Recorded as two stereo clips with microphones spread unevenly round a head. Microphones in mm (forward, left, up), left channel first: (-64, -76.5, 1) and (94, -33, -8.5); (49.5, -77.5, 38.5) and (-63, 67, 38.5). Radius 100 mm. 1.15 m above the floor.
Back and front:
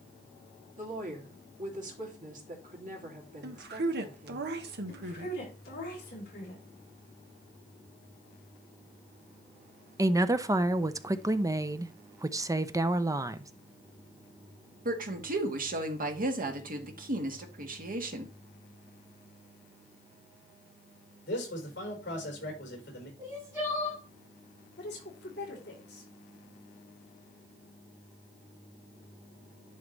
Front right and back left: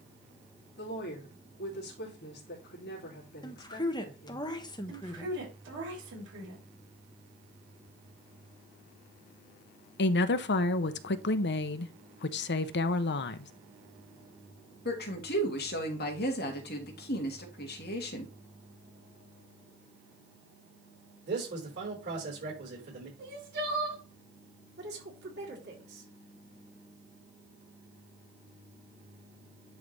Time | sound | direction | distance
0.8 | a woman speaking | 20° right | 2.5 m
3.4 | a woman speaking | 15° left | 1.1 m
4.9 | a woman speaking | 145° left | 5 m
10.0 | a woman speaking | 50° right | 0.7 m
14.8 | a woman speaking | 15° right | 1.7 m
21.3 | a man speaking | 155° left | 4.5 m
23.2 | crying | 95° left | 2.5 m
24.8 | a woman speaking | 155° left | 3 m